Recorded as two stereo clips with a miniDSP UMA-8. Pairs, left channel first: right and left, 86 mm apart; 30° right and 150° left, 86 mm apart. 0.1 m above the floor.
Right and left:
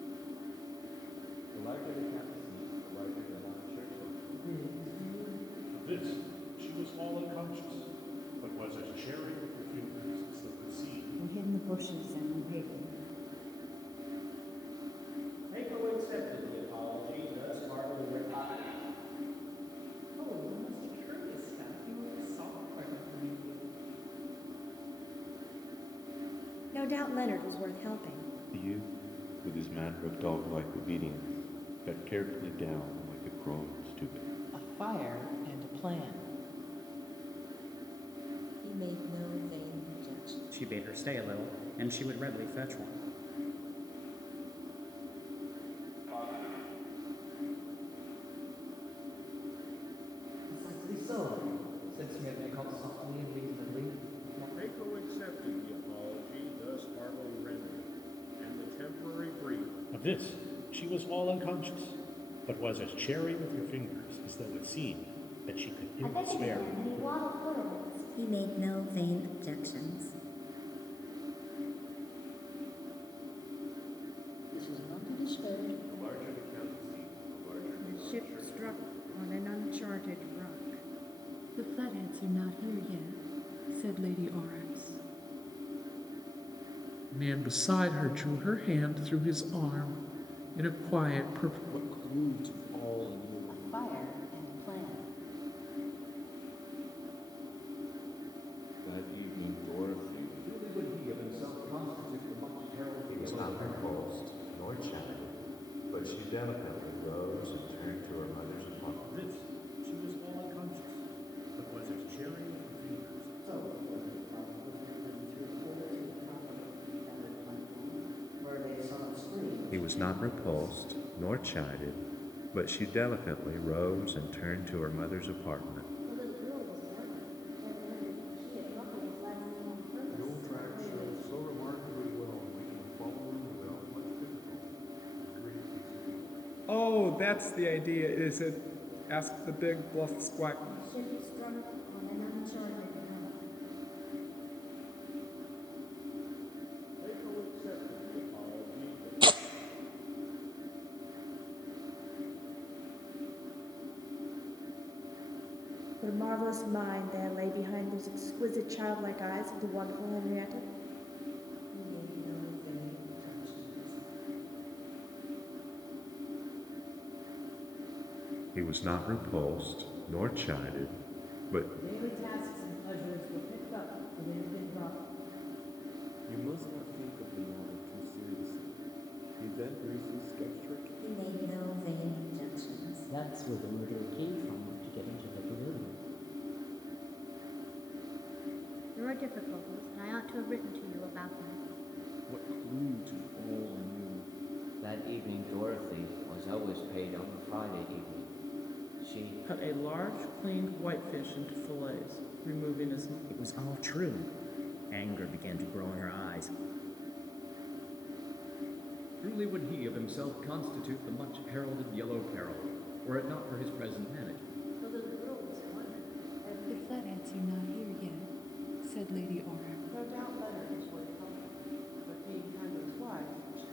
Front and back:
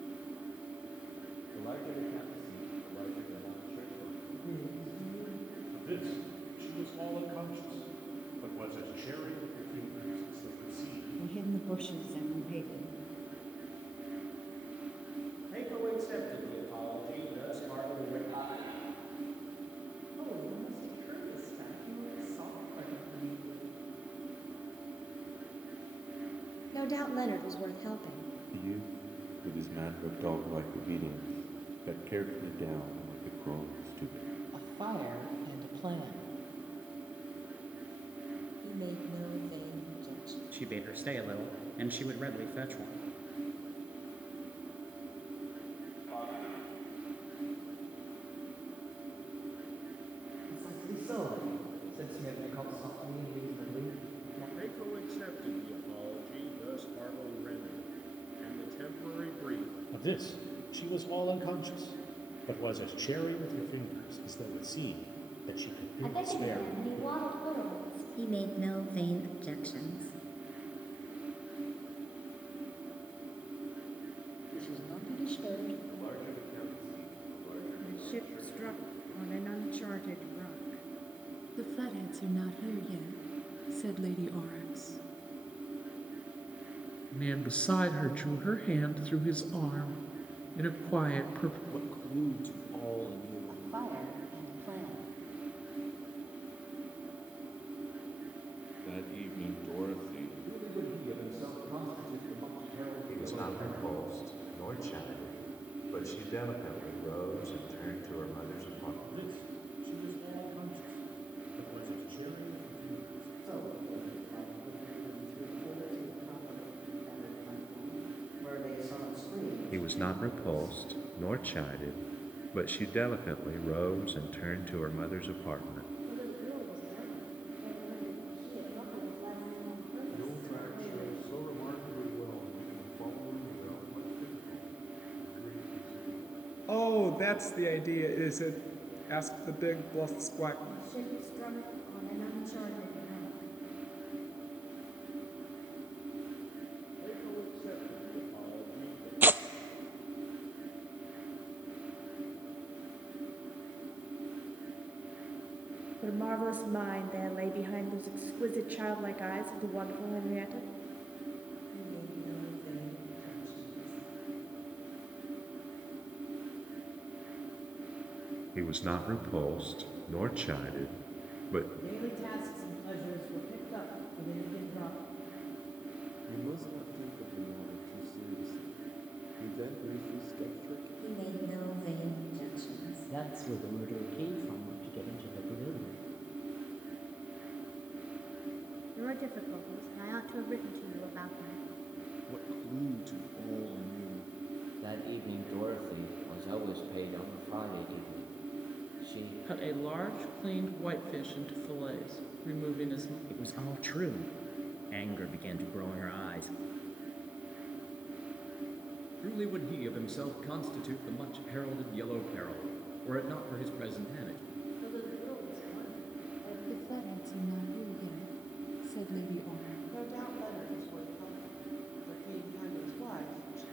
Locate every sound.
1.6 s a man speaking: 60° right, 3.5 m; by 4.2 s 25° right, 4 m
4.3 s a woman speaking: 40° right, 5 m
5.7 s a man speaking: 80° left, 7 m
11.2 s a woman speaking: 45° left, 3 m
15.5 s a man speaking: 55° left, 7 m
18.3 s a man speaking: 125° left, 7 m
20.2 s a woman speaking: 105° left, 8.5 m
26.7 s a woman speaking: 35° right, 2 m
28.5 s a man speaking: 165° right, 2.0 m
34.5 s a woman speaking: 160° left, 3 m
38.6 s a woman speaking: 120° left, 3 m
40.5 s a man speaking: 100° left, 1.6 m
46.1 s a man speaking: 30° left, 5 m
50.5 s a man speaking: 75° left, 4.5 m
54.6 s a man speaking: 120° right, 1.6 m
59.9 s a man speaking: 25° right, 1.9 m
66.0 s a woman speaking: 30° right, 5 m
68.2 s a woman speaking: 85° right, 1.7 m
74.5 s a man speaking: 105° right, 3.5 m
75.9 s a man speaking: 5° left, 7.5 m
77.8 s a woman speaking: 30° left, 1.5 m
81.6 s a woman speaking: 50° left, 1.1 m
87.1 s a woman speaking: 15° left, 1.3 m
91.7 s a man speaking: 95° right, 2.5 m
93.5 s a woman speaking: 155° right, 2.5 m
98.8 s a man speaking: 110° right, 3 m
100.5 s a man speaking: 100° left, 5.5 m
103.1 s a man speaking: 80° right, 5.5 m
109.0 s a man speaking: 150° left, 6.5 m
113.4 s a man speaking: 65° left, 10 m
119.7 s a man speaking: 75° right, 1.2 m
126.1 s a woman speaking: 125° left, 5 m
130.1 s a man speaking: 40° right, 5 m
136.7 s a woman speaking: 45° right, 1.3 m
140.6 s a woman speaking: 80° right, 6 m
147.0 s a man speaking: 20° right, 3 m
149.2 s tearing paper: 85° left, 0.5 m
156.0 s a woman speaking: 85° left, 1.8 m
161.7 s a woman speaking: 65° right, 8 m
168.6 s a man speaking: 90° left, 1.4 m
171.7 s a man speaking: 35° right, 4 m
176.3 s a man speaking: 135° left, 2 m
181.0 s a woman speaking: 30° right, 6.5 m
183.1 s a woman speaking: 95° right, 2 m
189.0 s a woman speaking: 145° left, 1.4 m
192.3 s a man speaking: 55° left, 1.2 m
194.8 s a man speaking: 125° left, 2.5 m
199.4 s a woman speaking: 100° right, 1.7 m
203.3 s a man speaking: 80° right, 1.2 m
209.2 s a man speaking: 40° left, 1.7 m
214.8 s a woman speaking: 5° right, 7 m
216.7 s a woman speaking: 5° right, 1.8 m
219.9 s a woman speaking: 25° left, 4.5 m